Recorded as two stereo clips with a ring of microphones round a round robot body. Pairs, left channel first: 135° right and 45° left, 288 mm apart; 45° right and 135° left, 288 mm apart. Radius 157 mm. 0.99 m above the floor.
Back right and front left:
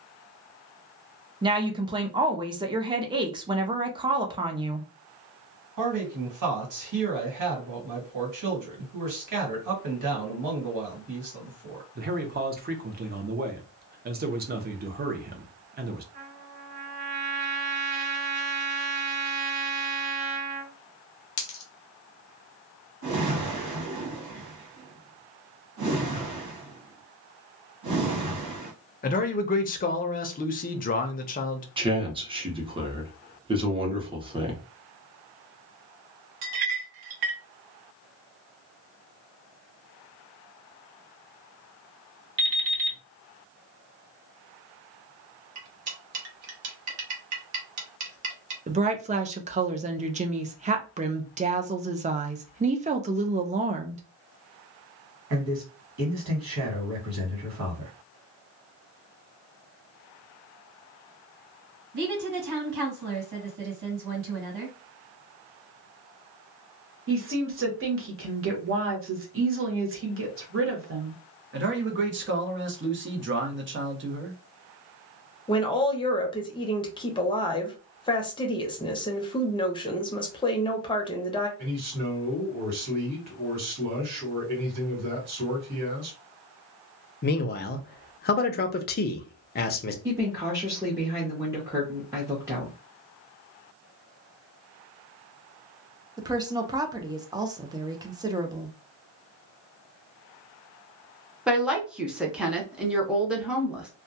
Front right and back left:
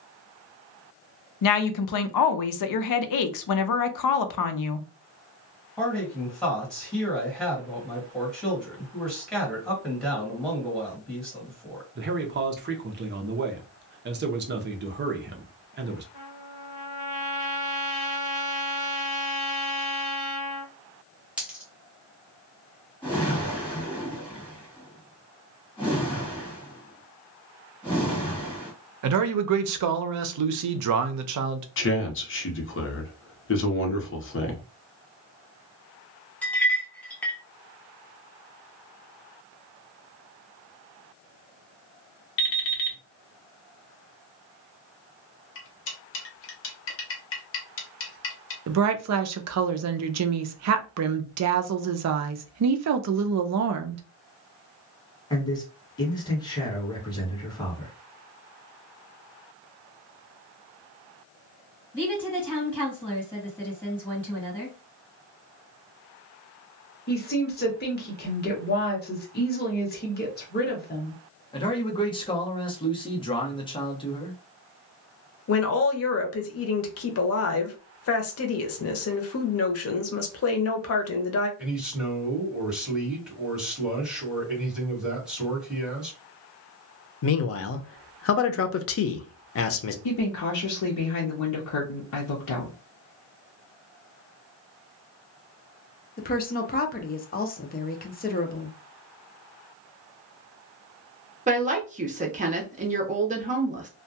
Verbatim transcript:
Now you complain always that your head aches whenever I call upon you. Heart aching thoughts here I had about my poor children, who were scattered up and down among the wild beasts of the forest. Harry paused frequently on the way, as there was nothing to hurry him, and there was... "And are you a great scholar?" asked Lucy, drawing the child. "Chance," she declared, "is a wonderful thing." The bright flash of colors under Jimmy's hat brim dazzled his eyes, and he felt a little alarmed. And this indistinct shadow represented her father. "Leave it to the town councillor," said the citizens one to another. "He seems to think he can get wives as easily as he gets rid of them." "And are you a great scholar?" asked Lucy, drawing the child to her. "When all Europe is eating to keep alive, fastidiousness and food notions must play no part in the diet." "Any snow or sleet or slush or anything of that sort?" he asked. "Meanwhile, how about a drop of tea?" asked Miss. Keeping cautiously behind the window curtain, I looked out. The personal property is also very considerable. "But I like you," said Kenneth, "and you're old and homeless."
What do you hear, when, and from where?
1.4 s a woman speaking: 30° right, 0.5 m
5.8 s a man speaking: 40° left, 1.6 m
11.9 s a man speaking: 95° left, 0.7 m
16.1 s a trumpet: 50° left, 1.6 m
21.4 s a dropped coin: 140° right, 0.6 m
23.0 s a whoosh: 40° left, 1.7 m
29.0 s a man speaking: 165° left, 0.5 m
31.8 s a man speaking: 20° right, 0.9 m
36.4 s a clink: 40° left, 0.8 m
42.4 s an alarm clock: 30° right, 1.0 m
45.5 s cutlery clinking: 5° left, 0.8 m
48.7 s a woman speaking: 110° left, 0.5 m
55.3 s a man speaking: 30° left, 1.6 m
61.9 s a woman speaking: 40° left, 1.6 m
67.1 s a woman speaking: 5° left, 1.1 m
71.5 s a man speaking: 20° left, 0.9 m
75.5 s a woman speaking: 65° right, 0.7 m
81.6 s a man speaking: 50° left, 1.6 m
87.2 s a man speaking: 80° right, 0.5 m
90.0 s a woman speaking: 35° right, 0.7 m
96.2 s a woman speaking: 20° right, 0.6 m
101.5 s a woman speaking: 125° left, 0.8 m